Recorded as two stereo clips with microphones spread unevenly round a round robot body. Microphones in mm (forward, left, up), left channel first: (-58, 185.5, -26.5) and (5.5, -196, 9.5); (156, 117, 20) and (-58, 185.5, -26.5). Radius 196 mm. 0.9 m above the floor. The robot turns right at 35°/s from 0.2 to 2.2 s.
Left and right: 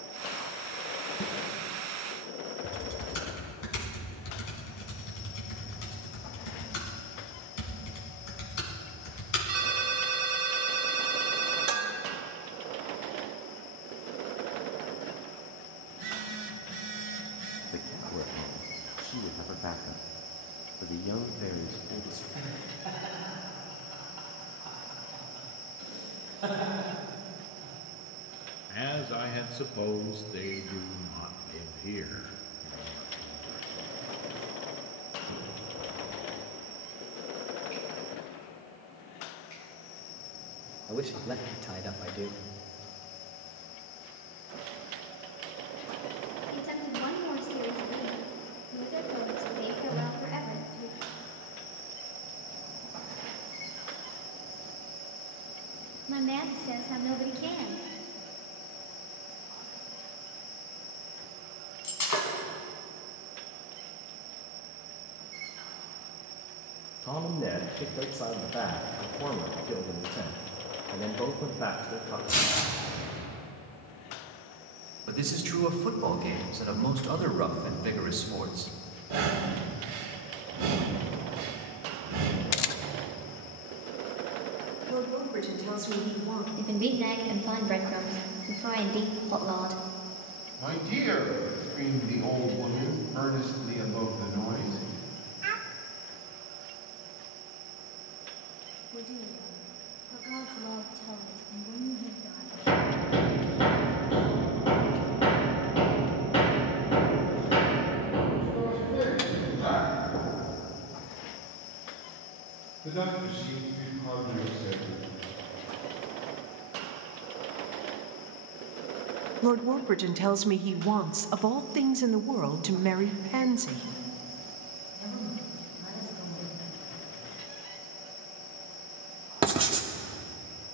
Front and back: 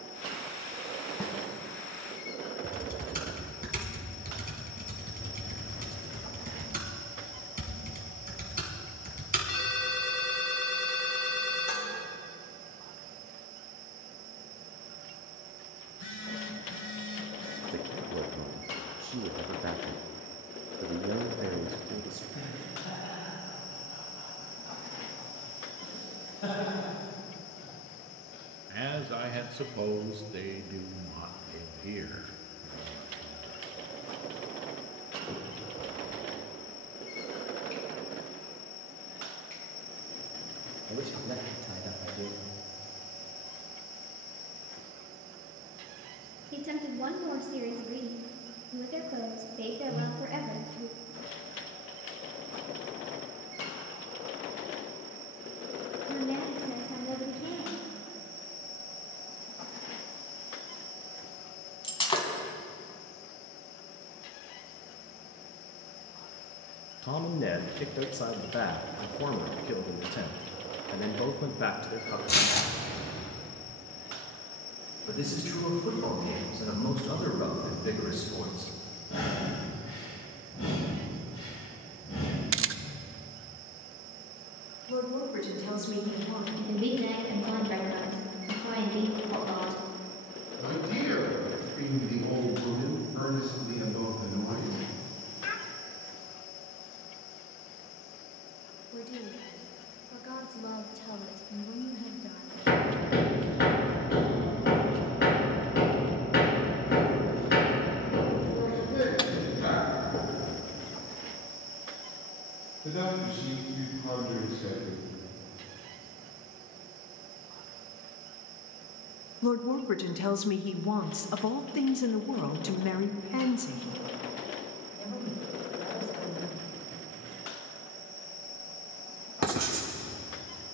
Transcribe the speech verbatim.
The cat went home. She would have her back up. But the young fairies pulled a string. As I had supposed, they do not live here, remarked Walter. I wish I'd left you tied up, I do. They attempted one more series of leaves. Who with their foes bade farewell forever to Now Natty says how nobody can. Tom and Ned kicked outside the bat the former killed in the tent, and then both went back to their cots. But this is true of football games and of most other rough and vigorous sports. Lord Wilkerton tells me we won. You can beat an egg and find breadcrumbs, and fry indeed hot lard. My dear, screamed the old woman earnestly above the noise. We're doomed. For God's love, tell it, and when you have done. The doctor seems to be pondering something. Lord Wilkerton tells me he wants, of all things in the world, to marry Pansy. Never mind. Let us go in.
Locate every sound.
1.2 s a snare drum: 60° left, 2.5 m; by 1.4 s 65° left, 2.5 m
2.6 s typing on a keyboard: 110° left, 2.5 m
9.5 s a ringtone: 15° right, 4.5 m
11.7 s dishes clattering: 70° right, 2 m
15.9 s a phone buzzing: 35° right, 1.4 m
17.7 s a man speaking: 140° left, 0.6 m
22.3 s laughter: 30° right, 5 m
28.7 s a man speaking: 155° left, 0.6 m
35.3 s a finger snap: 65° left, 4.5 m
40.9 s a man speaking: 175° right, 1.4 m
46.5 s a woman speaking: 115° left, 2 m
49.9 s a piano: 45° right, 4 m
56.1 s a woman speaking: 95° right, 0.9 m
61.8 s breaking glass: 50° left, 3 m
67.0 s a man speaking: 25° left, 0.9 m
72.3 s tearing paper: 30° left, 1.7 m
75.1 s a man speaking: 75° right, 1.8 m
79.1 s breathing: 70° right, 1.6 m
82.5 s a camera shutter: 130° left, 0.6 m
84.9 s a woman speaking: 25° right, 3.5 m
86.6 s a woman speaking: 150° right, 1.8 m
90.6 s a man speaking: 45° right, 6 m
95.4 s a child speaking: 45° right, 1.2 m
98.9 s a woman speaking: 35° left, 1.9 m
102.7 s hammering: 20° left, 4.5 m
109.2 s a microwave: 60° left, 0.9 m
112.8 s a man speaking: 30° left, 4.5 m
119.4 s a woman speaking: 40° right, 0.5 m
124.9 s a woman speaking: 50° left, 4.5 m
129.4 s writing: 160° right, 1.2 m